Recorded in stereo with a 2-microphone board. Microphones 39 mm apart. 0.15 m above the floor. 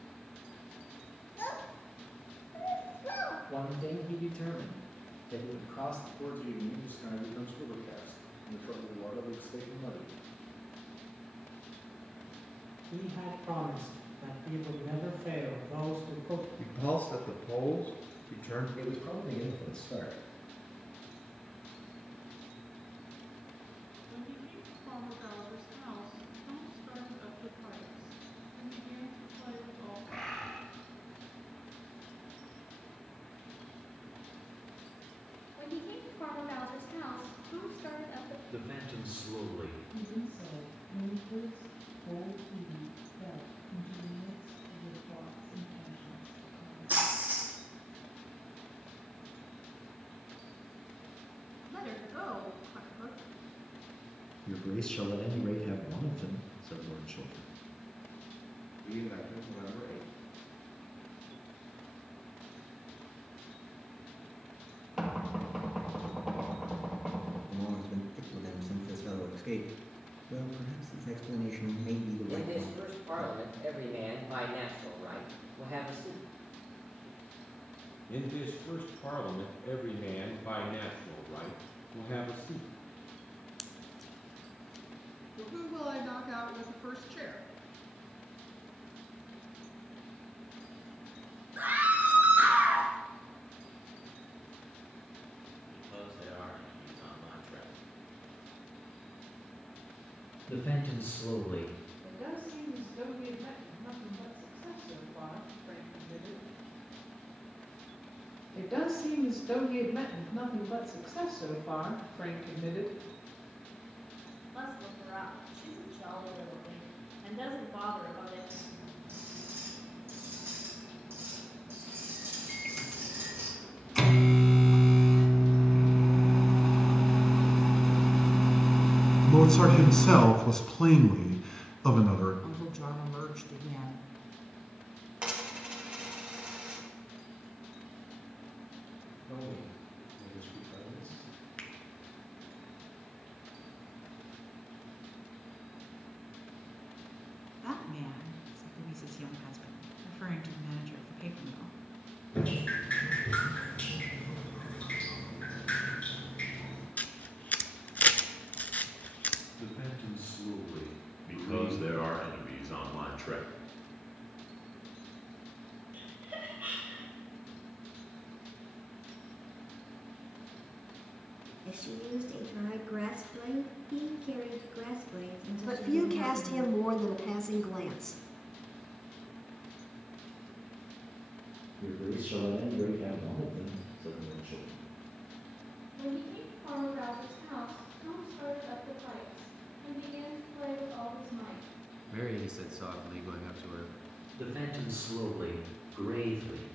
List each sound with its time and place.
1.4 s a child speaking: 65° left (ahead or behind), 1.5 m
3.5 s a man speaking: 25° left (ahead or behind), 3 m
6.2 s a man speaking: 50° left (ahead or behind), 4 m
12.9 s a man speaking: 75° right (ahead or behind), 5 m
16.6 s a man speaking: 50° left (ahead or behind), 2.0 m
18.8 s a man speaking: 25° left (ahead or behind), 2.5 m
24.1 s a woman speaking: 25° right (ahead or behind), 2 m
30.1 s a bird: 10° left (ahead or behind), 1.9 m
35.6 s a woman speaking: 60° left (ahead or behind), 2.5 m
38.5 s a man speaking: 45° right (ahead or behind), 4 m
39.9 s a woman speaking: 65° left (ahead or behind), 3.5 m
46.9 s a splash: 50° right (ahead or behind), 5 m
51.7 s a woman speaking: 5° right (ahead or behind), 1.3 m
54.5 s a man speaking: 20° left (ahead or behind), 1.6 m
58.8 s a man speaking: 60° left (ahead or behind), 3.5 m
65.0 s knocking: 15° right (ahead or behind), 2.5 m
67.5 s a man speaking: 10° right (ahead or behind), 2 m
72.3 s a man speaking: 75° right (ahead or behind), 5.5 m
78.1 s a man speaking: 50° left (ahead or behind), 1.6 m
83.6 s a pop: 5° left (ahead or behind), 0.6 m
85.4 s a woman speaking: centre (ahead or behind), 1.4 m
91.6 s a scream: 50° right (ahead or behind), 1.9 m
95.7 s a man speaking: 15° right (ahead or behind), 4.5 m
100.5 s a man speaking: 65° left (ahead or behind), 2.5 m
102.0 s a woman speaking: 55° right (ahead or behind), 5 m
108.5 s a woman speaking: 5° left (ahead or behind), 4.5 m
114.5 s a woman speaking: 15° right (ahead or behind), 3.5 m
118.5 s a clink: 80° right, 5 m
122.5 s a microwave: 5° left (ahead or behind), 1.2 m
129.3 s a man speaking: 15° left (ahead or behind), 1.0 m
132.4 s a woman speaking: 15° left (ahead or behind), 1.0 m
135.2 s a dropped coin: 30° right (ahead or behind), 3 m
139.3 s a man speaking: 30° left (ahead or behind), 4 m
141.6 s a finger snap: 25° left (ahead or behind), 1.2 m
147.6 s a woman speaking: 5° left (ahead or behind), 1.4 m
152.3 s dripping: 35° left (ahead or behind), 1.5 m
157.0 s a camera shutter: 45° left (ahead or behind), 0.5 m
159.6 s a man speaking: 60° left (ahead or behind), 2 m
161.3 s a man speaking: 5° left (ahead or behind), 3 m
165.9 s laughter: 45° right (ahead or behind), 3.5 m
171.7 s a woman speaking: 30° right (ahead or behind), 1.5 m
175.7 s a woman speaking: 15° left (ahead or behind), 1.0 m
181.8 s a man speaking: 50° right (ahead or behind), 4 m
186.0 s a woman speaking: 40° right (ahead or behind), 5.5 m
192.1 s a man speaking: 25° right (ahead or behind), 1.1 m
194.4 s a man speaking: 70° right (ahead or behind), 5 m